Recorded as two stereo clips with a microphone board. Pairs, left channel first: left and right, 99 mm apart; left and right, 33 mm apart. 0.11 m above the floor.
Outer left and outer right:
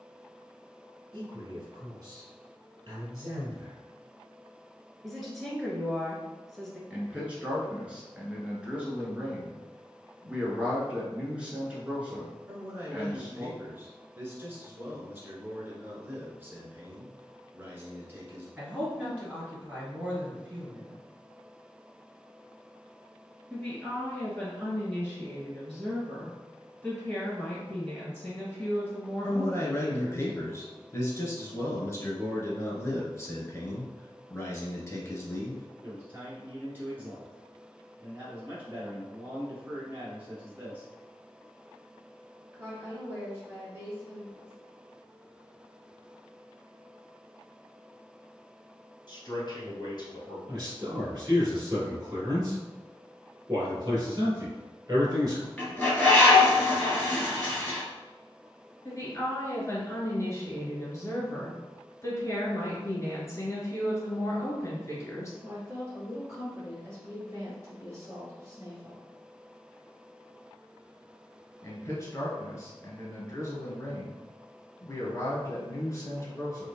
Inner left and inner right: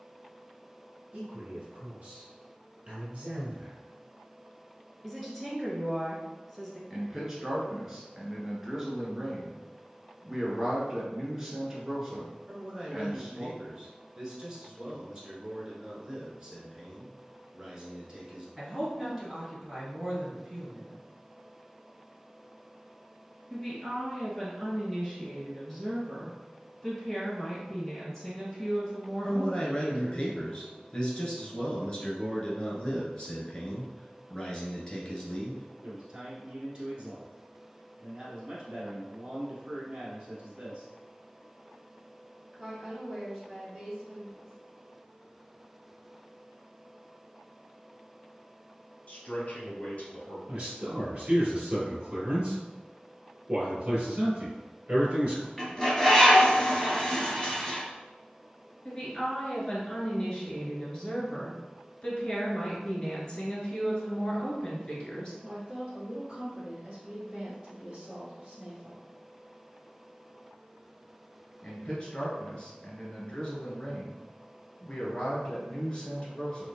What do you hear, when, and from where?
1.1 s a man speaking: 40° right (ahead or behind), 1.9 m
5.0 s a woman speaking: centre (ahead or behind), 1.2 m
6.9 s a man speaking: 15° right (ahead or behind), 1.1 m
12.5 s a man speaking: 20° right (ahead or behind), 1.2 m
18.6 s a man speaking: 15° right (ahead or behind), 1.9 m
23.5 s a woman speaking: 5° left (ahead or behind), 1.3 m
29.2 s a man speaking: 30° left (ahead or behind), 1.2 m
35.8 s a man speaking: 20° right (ahead or behind), 1.5 m
42.5 s a woman speaking: 20° right (ahead or behind), 1.7 m
49.1 s a man speaking: 45° left (ahead or behind), 1.8 m
50.5 s a man speaking: 30° right (ahead or behind), 1.8 m
55.6 s a bird: 15° left (ahead or behind), 1.5 m
58.9 s a woman speaking: 30° left (ahead or behind), 1.3 m
65.4 s a woman speaking: 30° right (ahead or behind), 1.9 m
71.6 s a man speaking: 35° left (ahead or behind), 1.3 m